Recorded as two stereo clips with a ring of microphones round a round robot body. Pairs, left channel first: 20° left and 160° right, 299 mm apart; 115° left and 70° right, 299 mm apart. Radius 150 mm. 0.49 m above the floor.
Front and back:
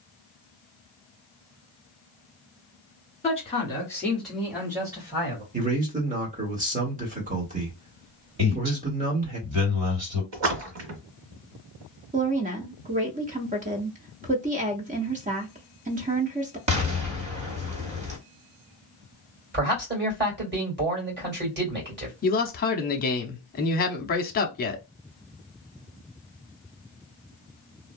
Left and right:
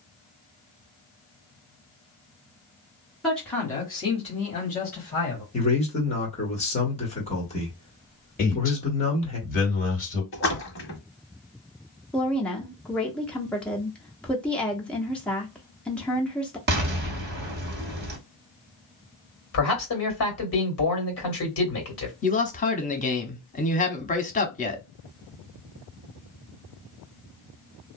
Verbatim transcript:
Such conduct seems to me unjustifiable. He raised the knocker with some difficulty, for his eight. benumbed hand. Then last up. Florina, greatly comforted, put the eggs in her sack and turned her steps. Perhaps the mere fact of being born in the country did make a difference. You lost heart in the game, and you haven't braced up yet.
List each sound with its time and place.
3.2 s a man speaking: 25° left, 1.3 m; by 5.4 s 145° left, 1.6 m
5.5 s a man speaking: 160° left, 1.3 m
8.4 s a man speaking: 175° left, 2.0 m
10.3 s a splash: 165° left, 1.4 m
12.1 s a woman speaking: 165° right, 0.8 m
16.7 s an explosion: 105° right, 1.1 m
19.5 s a man speaking: 150° left, 1.8 m
22.2 s a man speaking: 65° left, 0.8 m